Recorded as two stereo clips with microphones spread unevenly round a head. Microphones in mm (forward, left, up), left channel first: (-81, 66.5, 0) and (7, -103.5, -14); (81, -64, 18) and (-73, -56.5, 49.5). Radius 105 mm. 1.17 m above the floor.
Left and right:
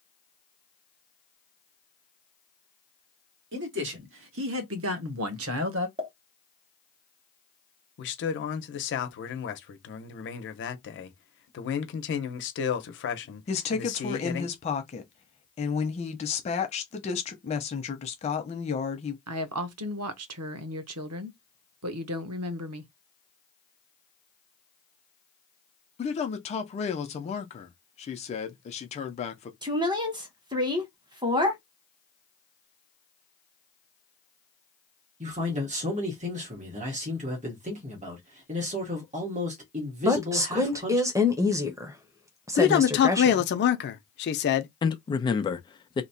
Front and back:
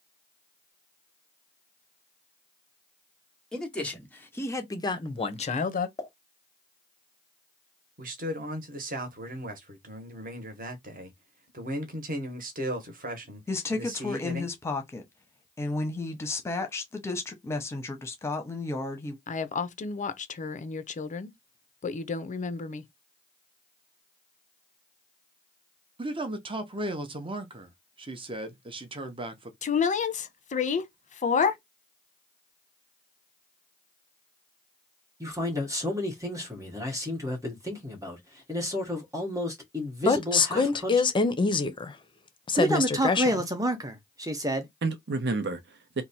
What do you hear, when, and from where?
3.5 s a man speaking: 85° right, 1.7 m; by 5.9 s 25° right, 0.7 m
6.0 s a pop: 75° right, 0.6 m
8.0 s a man speaking: 135° left, 0.9 m
13.5 s a woman speaking: 60° left, 0.6 m
19.3 s a woman speaking: 45° right, 0.6 m
26.0 s a man speaking: 130° left, 0.6 m
29.6 s a woman speaking: straight ahead, 0.7 m
35.2 s a man speaking: 110° right, 1.3 m
40.0 s a woman speaking: straight ahead, 0.6 m
42.6 s a man speaking: 105° left, 0.6 m
44.8 s a man speaking: 175° right, 0.6 m